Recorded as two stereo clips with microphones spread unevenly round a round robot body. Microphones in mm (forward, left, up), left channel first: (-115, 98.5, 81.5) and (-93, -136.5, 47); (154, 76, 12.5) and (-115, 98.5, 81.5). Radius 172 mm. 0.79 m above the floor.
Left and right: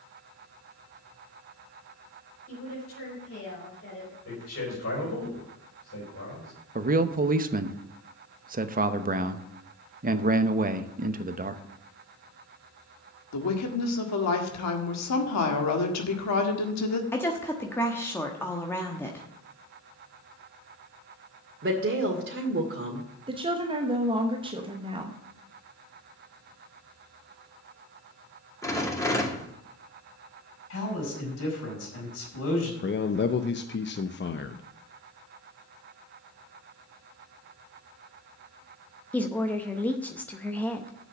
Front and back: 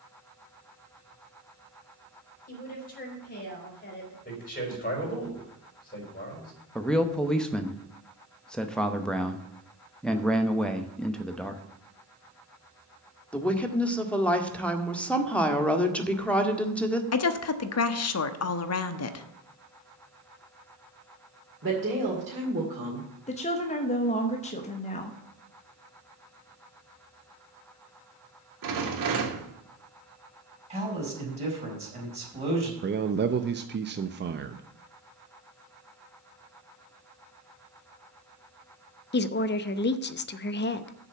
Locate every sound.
2.5 s a woman speaking: 50° left, 5 m; by 4.2 s 40° left, 4 m
4.2 s a man speaking: 50° left, 5 m
6.8 s a man speaking: 75° right, 0.8 m
13.3 s a woman speaking: 75° left, 1.7 m
17.1 s a woman speaking: 10° left, 1.0 m
21.6 s a woman speaking: 125° right, 2 m
23.3 s a woman speaking: 35° right, 1.0 m
28.6 s a rattle: 175° left, 2.5 m
30.7 s a man speaking: 105° left, 5 m
32.8 s a man speaking: 120° left, 0.8 m
39.1 s a woman speaking: 5° left, 0.7 m